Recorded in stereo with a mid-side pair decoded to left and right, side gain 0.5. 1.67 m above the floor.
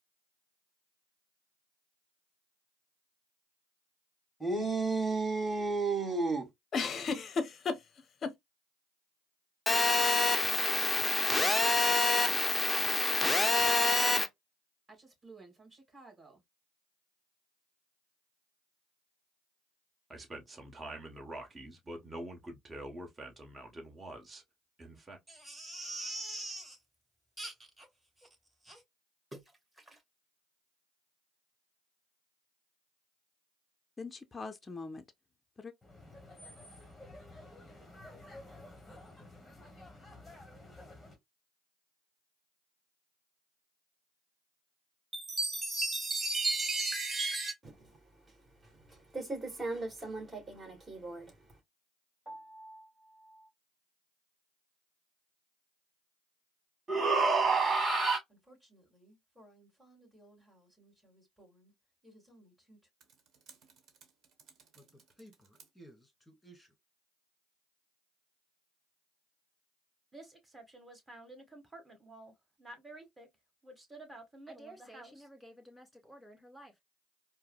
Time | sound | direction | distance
4.4 | a shout | 5° right | 2 m
6.7 | a giggle | 45° left | 0.6 m
9.7 | a phone buzzing | 15° left | 0.6 m
14.9 | a woman speaking | 20° right | 2.5 m
20.1 | a man speaking | 25° right | 1.2 m
25.3 | a baby crying | 20° right | 3 m
29.3 | a splash | 10° right | 1.9 m
34.0 | a woman speaking | 20° left | 0.6 m
35.8 | laughter | 10° left | 1.2 m
45.1 | a chime | 25° right | 1.0 m
47.6 | typing on a keyboard | 25° right | 2.0 m
52.2 | a piano | 5° right | 2.0 m
56.9 | a shout | 35° right | 1.9 m
58.3 | a woman speaking | 10° right | 2.5 m
63.0 | typing on a keyboard | 55° right | 1.1 m
64.8 | a man speaking | 5° left | 2 m
70.1 | a woman speaking | 15° right | 1.7 m
74.5 | a woman speaking | 10° left | 2 m